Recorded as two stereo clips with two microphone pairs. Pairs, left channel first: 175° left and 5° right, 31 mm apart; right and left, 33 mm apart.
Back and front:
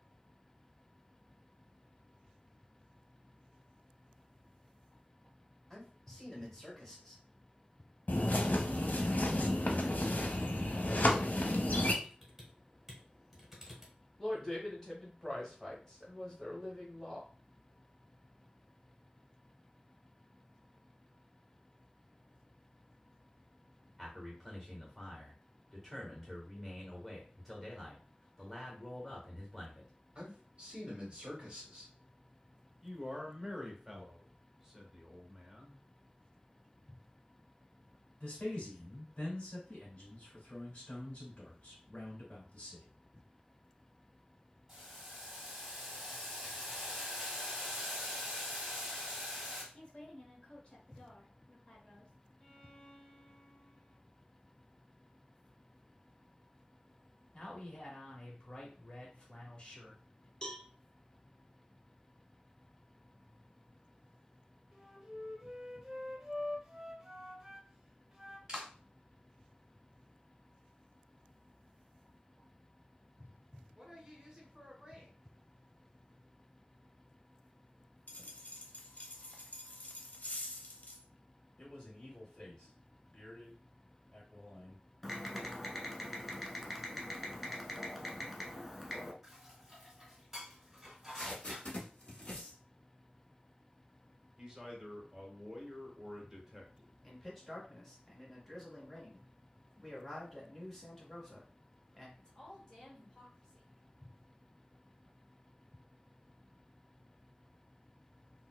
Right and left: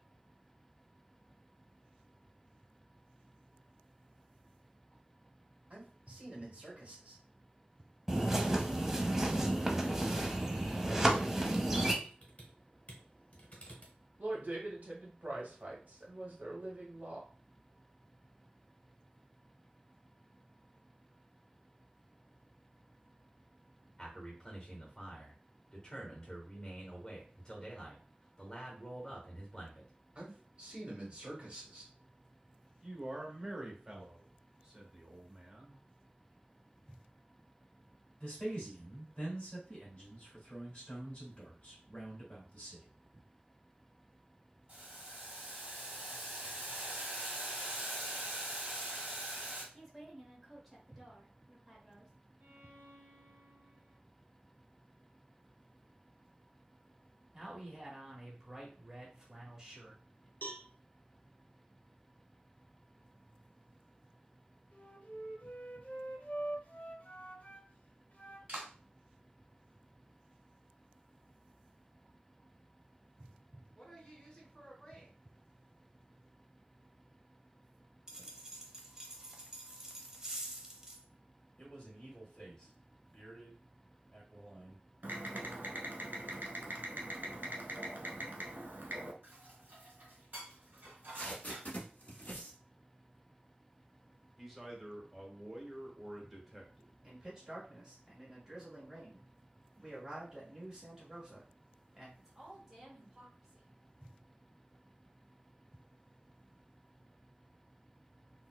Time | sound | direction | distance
5.7 | a man speaking | 100° left | 1.6 m
8.1 | a bird | 170° left | 0.6 m
12.0 | typing on a keyboard | 80° right | 1.0 m
14.2 | a woman speaking | 100° left | 1.3 m
24.0 | a man speaking | 90° right | 1.1 m
30.1 | a man speaking | 45° left | 1.4 m
32.8 | a man speaking | 80° left | 0.9 m
38.2 | a man speaking | 130° right | 1.8 m
44.7 | boiling | 70° left | 2.5 m
49.7 | a woman speaking | 175° right | 1.1 m
52.4 | a violin | 100° left | 0.8 m
57.3 | a man speaking | 155° left | 1.0 m
60.4 | a cowbell | 115° right | 0.8 m
64.7 | a flute | 70° right | 0.7 m
68.5 | a clap | 65° left | 2 m
73.8 | a woman speaking | 50° right | 1.2 m
78.1 | a dropped coin | 165° left | 0.7 m
81.6 | a man speaking | 140° right | 1.9 m
85.0 | typing on a keyboard | 90° left | 0.7 m
89.2 | dishes clattering | 80° left | 1.6 m
90.9 | tape being pulled | 130° right | 1.4 m
94.4 | a man speaking | 10° left | 1.0 m
97.0 | a man speaking | 120° left | 1.2 m
102.2 | a woman speaking | 150° left | 1.4 m